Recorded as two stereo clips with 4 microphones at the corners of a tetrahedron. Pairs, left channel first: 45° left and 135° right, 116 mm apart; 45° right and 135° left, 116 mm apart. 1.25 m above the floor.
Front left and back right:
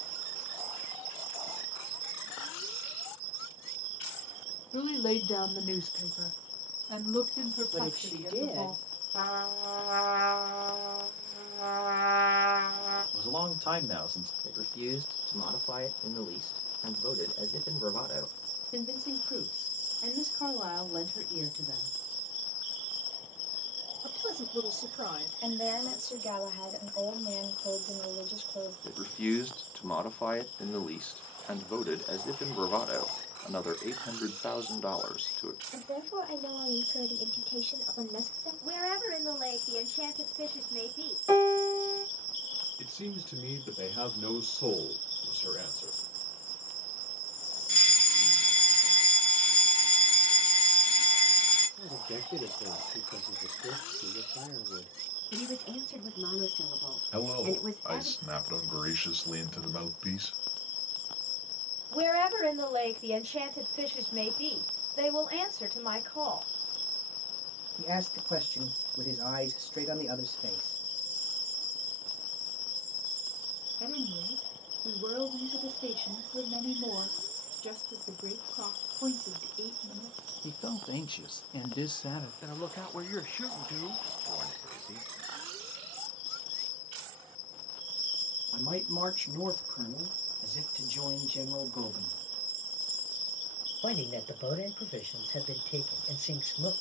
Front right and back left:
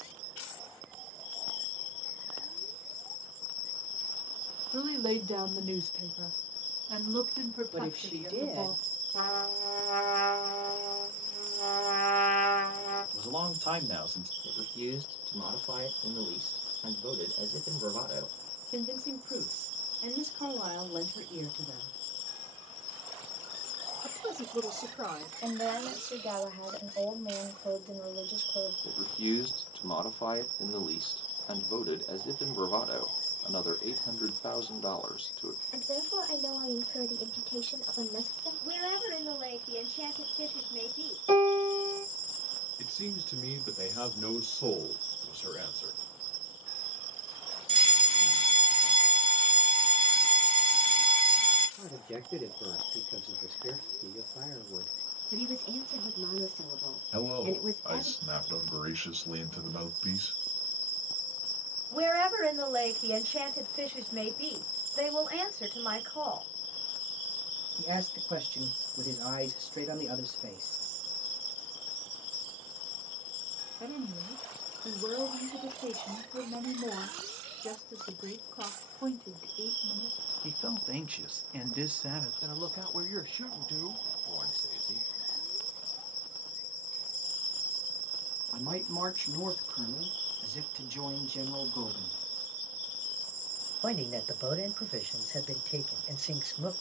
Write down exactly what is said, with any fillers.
Lily laid down the newspaper and looked in perplexity at the vault. It was a long time now since it refused to modify it in the least, and voted as if in bravado. Convincing proofs, and Miss Carlyle lent her ear to them. A pleasant little surprise. And there met Sir Galahad, an old man clothed in religious clothes. It refused to modify it in the least, and voted as if in bravado another eight hundred thousand dollars to it. And therefore I know I incur the imputation of a necessary... Wherever in the lake the enchanted fishes may be. It seems to me that they have no soul, was her answer. I objected at first because of the scarcity of firewood. But he was answered with monosyllables. Hello, and it was I snapped ungraciously into the mouthpiece. Wherever in the lake the enchanted fishes may be, they will answer to my call. He asked the question with his eyes straight on the other's face. At any rate, we whirled into the station with many more, just as the great clock pointed to eight minutes. He felt anxious and dissatisfied. Better look out where you're shooting to, warned Stacy. I might march north, Colonel, as if to join General Gobin. Finding that the boat and provisions had been taken and seeing Smook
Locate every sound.
4.7 s a woman speaking: 75° left, 0.8 m; by 8.7 s 160° right, 1.9 m
7.7 s a woman speaking: 175° left, 1.7 m
9.1 s a trumpet: 160° left, 1.7 m
13.1 s a man speaking: 170° left, 1.1 m
14.4 s a man speaking: 105° left, 0.7 m
18.7 s a woman speaking: 170° left, 1.5 m
24.0 s a woman speaking: 165° right, 1.8 m
25.4 s a woman speaking: 170° right, 2 m
28.8 s a man speaking: 30° right, 0.7 m
35.7 s a woman speaking: 170° right, 1.7 m
38.6 s a woman speaking: 145° left, 0.9 m
41.3 s a piano: 165° left, 1.1 m
42.8 s a man speaking: 160° right, 1.6 m
47.7 s a fire alarm: 170° left, 1.9 m
51.8 s a man speaking: 145° right, 0.8 m
55.3 s a woman speaking: 140° left, 1.3 m
57.1 s a man speaking: 140° left, 1.1 m
61.9 s a woman speaking: 150° right, 1.3 m
67.8 s a man speaking: straight behind, 0.7 m
73.8 s a woman speaking: 170° right, 1.2 m
80.4 s a man speaking: 60° left, 0.6 m
82.4 s a man speaking: 110° left, 0.6 m
88.5 s a man speaking: 160° right, 1.8 m
93.8 s a man speaking: 50° left, 1.0 m